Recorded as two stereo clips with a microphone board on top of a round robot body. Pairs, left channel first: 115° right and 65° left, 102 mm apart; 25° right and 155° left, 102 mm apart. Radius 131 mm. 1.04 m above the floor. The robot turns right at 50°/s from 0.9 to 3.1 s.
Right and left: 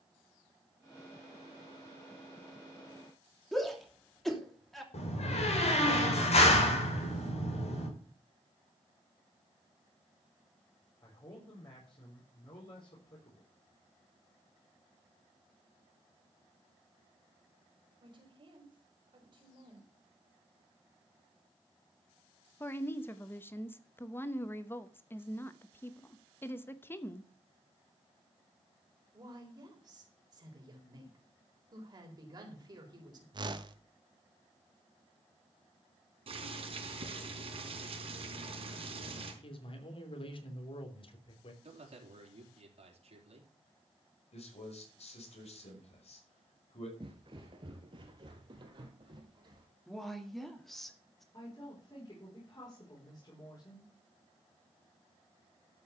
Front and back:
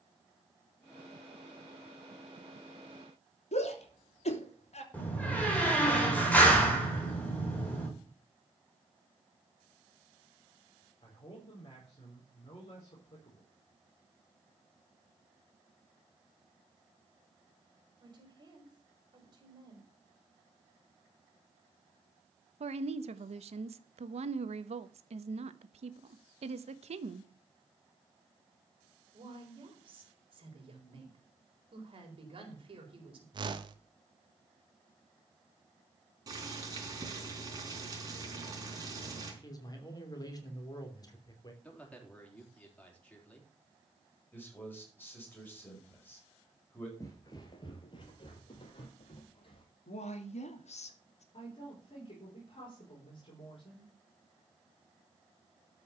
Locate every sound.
3.5 s a shout: 25° right, 3 m
4.9 s a door slam: 100° right, 4 m
11.0 s a man speaking: 70° right, 4.5 m
18.0 s a woman speaking: 110° left, 4.5 m
22.6 s a woman speaking: straight behind, 1.0 m
29.1 s a woman speaking: 120° left, 4 m
33.3 s a whoosh: 115° left, 1.2 m
36.3 s boiling: 100° left, 4 m
39.4 s a man speaking: 75° right, 3 m
41.6 s a man speaking: 55° left, 4 m
44.3 s a man speaking: 95° right, 6 m
47.0 s footsteps: 35° left, 1.1 m; by 49.7 s 20° left, 3 m
49.9 s a woman speaking: 25° right, 2.5 m
51.3 s a woman speaking: 60° right, 4.5 m